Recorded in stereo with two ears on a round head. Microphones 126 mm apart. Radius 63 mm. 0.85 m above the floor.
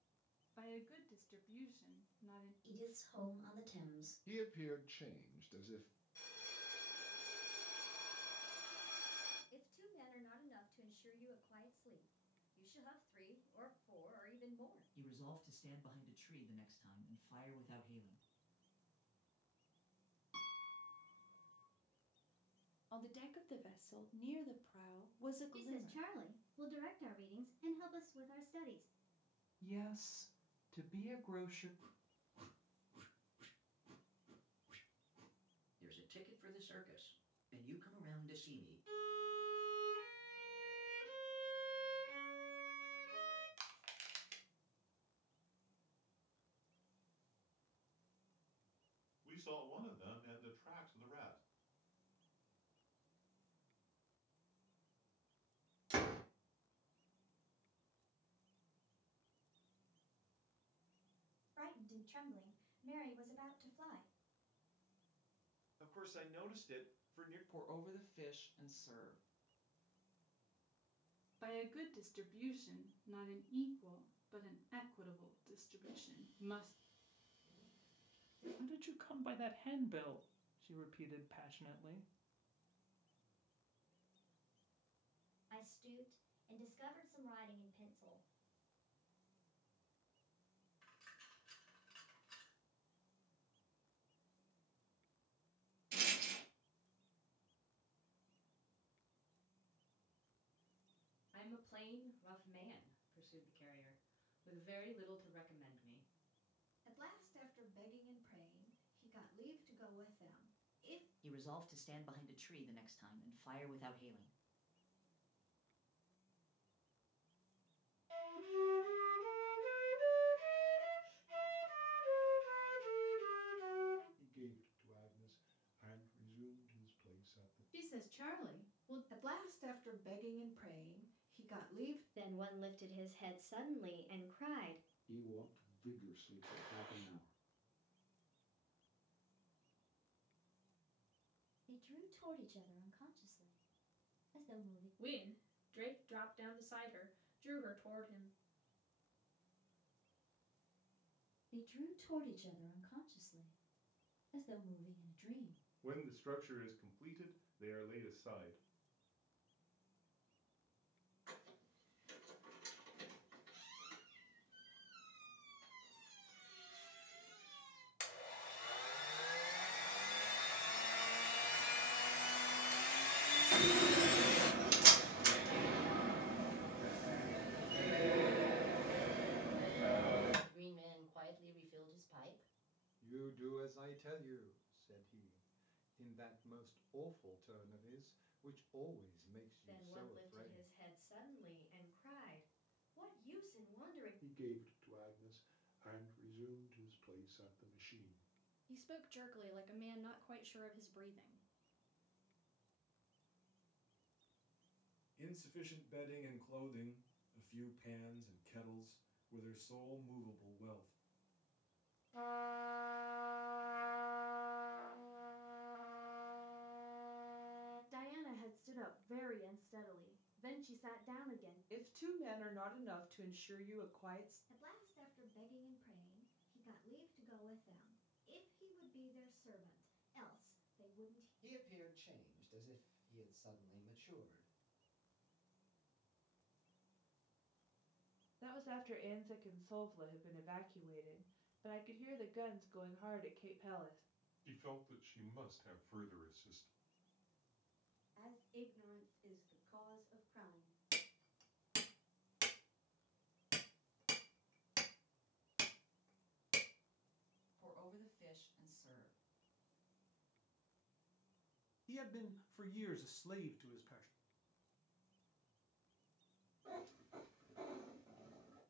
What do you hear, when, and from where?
0.6 s a woman speaking: 15° left (ahead or behind), 0.7 m
2.6 s a woman speaking: 55° right (ahead or behind), 1.8 m
4.3 s a man speaking: 15° left (ahead or behind), 0.5 m
6.2 s a bell: 25° left (ahead or behind), 0.9 m
9.5 s a woman speaking: 65° left (ahead or behind), 0.8 m
14.9 s a man speaking: 45° left (ahead or behind), 1.7 m
20.3 s a piano: 35° right (ahead or behind), 1.8 m
22.9 s a woman speaking: 40° left (ahead or behind), 0.6 m
25.5 s a woman speaking: 45° right (ahead or behind), 1.6 m
29.6 s a woman speaking: 20° left (ahead or behind), 0.8 m
31.8 s a whoosh: 45° right (ahead or behind), 0.5 m
35.8 s a man speaking: 65° right (ahead or behind), 1.5 m
38.9 s a violin: 40° right (ahead or behind), 1.3 m
43.6 s crushing: 50° right (ahead or behind), 0.6 m
49.2 s a man speaking: 55° right (ahead or behind), 1.7 m
55.9 s a door slam: 30° right (ahead or behind), 1.0 m
61.6 s a woman speaking: 75° right (ahead or behind), 1.7 m
65.8 s a man speaking: 60° right (ahead or behind), 0.9 m
67.5 s a woman speaking: 45° left (ahead or behind), 0.7 m
71.4 s a woman speaking: 10° right (ahead or behind), 0.6 m
75.8 s a whoosh: 65° right (ahead or behind), 1.6 m
78.6 s a woman speaking: 45° right (ahead or behind), 0.5 m
85.5 s a woman speaking: 60° right (ahead or behind), 1.6 m
90.8 s a dropped coin: 5° left (ahead or behind), 1.1 m
95.9 s a rattle: 65° right (ahead or behind), 0.5 m
101.3 s a woman speaking: 55° left (ahead or behind), 1.4 m
106.8 s a woman speaking: 65° right (ahead or behind), 1.8 m
111.2 s a man speaking: 5° left (ahead or behind), 0.6 m
118.1 s a flute: 40° right (ahead or behind), 1.2 m
124.2 s a man speaking: 65° right (ahead or behind), 1.8 m
127.7 s a woman speaking: 55° left (ahead or behind), 1.2 m
129.1 s a woman speaking: 50° right (ahead or behind), 1.1 m
132.2 s a woman speaking: 50° right (ahead or behind), 0.8 m
135.1 s a man speaking: 40° left (ahead or behind), 1.1 m
136.4 s a gunshot: 50° right (ahead or behind), 1.2 m
141.7 s a woman speaking: 45° right (ahead or behind), 1.2 m
145.0 s a woman speaking: 50° right (ahead or behind), 1.5 m
151.5 s a woman speaking: 55° left (ahead or behind), 1.4 m
155.8 s a man speaking: 20° right (ahead or behind), 0.7 m
161.3 s a squeak: 70° right (ahead or behind), 1.5 m
168.0 s a blender: 60° left (ahead or behind), 0.8 m
173.5 s a door slam: 70° right (ahead or behind), 0.9 m
180.5 s a woman speaking: 55° right (ahead or behind), 1.7 m
183.0 s a man speaking: 20° right (ahead or behind), 0.7 m
189.7 s a woman speaking: 65° left (ahead or behind), 1.2 m
194.2 s a man speaking: 60° right (ahead or behind), 1.4 m
198.7 s a woman speaking: 45° right (ahead or behind), 0.6 m
205.2 s a man speaking: 60° left (ahead or behind), 1.2 m
212.1 s a trumpet: 20° left (ahead or behind), 0.9 m
217.9 s a woman speaking: 20° right (ahead or behind), 0.8 m
221.7 s a woman speaking: 15° right (ahead or behind), 0.8 m
224.5 s a woman speaking: 45° left (ahead or behind), 1.7 m
231.4 s a man speaking: 55° right (ahead or behind), 1.9 m
238.4 s a woman speaking: 30° right (ahead or behind), 0.7 m
244.4 s a man speaking: 50° right (ahead or behind), 1.9 m
248.2 s a woman speaking: 65° right (ahead or behind), 1.8 m
250.9 s hammering: 30° right (ahead or behind), 0.9 m
257.6 s a woman speaking: 50° right (ahead or behind), 2 m
261.9 s a man speaking: 25° left (ahead or behind), 0.5 m
266.6 s a cat meowing: 25° right (ahead or behind), 1.0 m